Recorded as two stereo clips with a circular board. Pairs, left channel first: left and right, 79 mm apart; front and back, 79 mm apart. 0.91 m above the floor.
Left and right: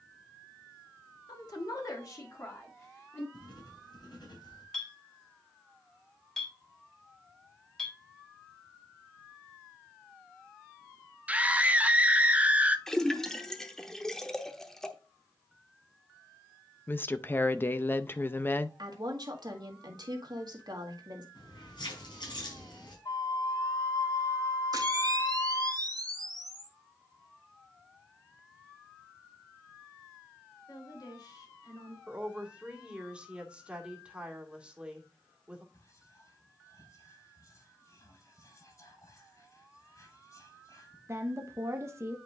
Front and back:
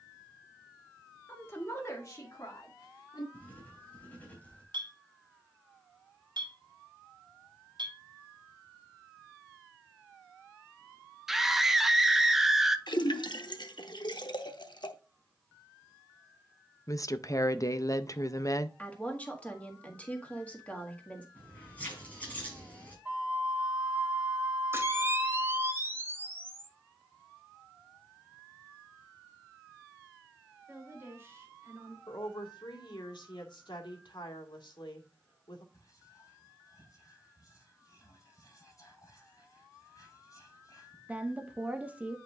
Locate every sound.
1.3 s a woman speaking: 65° left, 1.5 m; by 3.2 s 35° left, 2.5 m
3.3 s writing: 70° left, 3.5 m
4.7 s a clink: 175° left, 2.5 m
11.3 s a scream: 100° right, 0.6 m
12.9 s a splash: 5° left, 0.8 m
16.9 s a woman speaking: 35° left, 0.6 m
18.8 s a woman speaking: 70° right, 1.8 m
21.4 s keys jangling: 70° left, 5 m
23.1 s a flute: 110° left, 1.2 m
24.7 s a camera shutter: 120° right, 1.7 m
30.7 s a woman speaking: 120° left, 3.5 m
32.1 s a woman speaking: 15° right, 2.0 m
35.7 s whispering: 45° left, 6 m
41.1 s a woman speaking: 115° right, 1.0 m